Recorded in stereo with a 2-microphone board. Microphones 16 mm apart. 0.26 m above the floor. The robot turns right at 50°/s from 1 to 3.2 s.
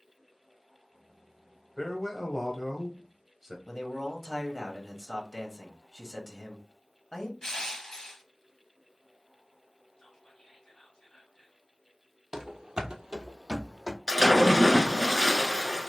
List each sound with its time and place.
1.8 s a man speaking: 15° left (ahead or behind), 0.9 m; by 3.6 s 15° right (ahead or behind), 0.9 m
3.7 s a man speaking: 30° left (ahead or behind), 1.0 m
7.4 s crushing: 45° left (ahead or behind), 0.7 m
10.0 s whispering: 35° left (ahead or behind), 1.6 m
12.3 s running footsteps: 45° right (ahead or behind), 0.6 m; by 14.0 s 40° right (ahead or behind), 0.9 m
14.1 s a splash: 45° left (ahead or behind), 1.0 m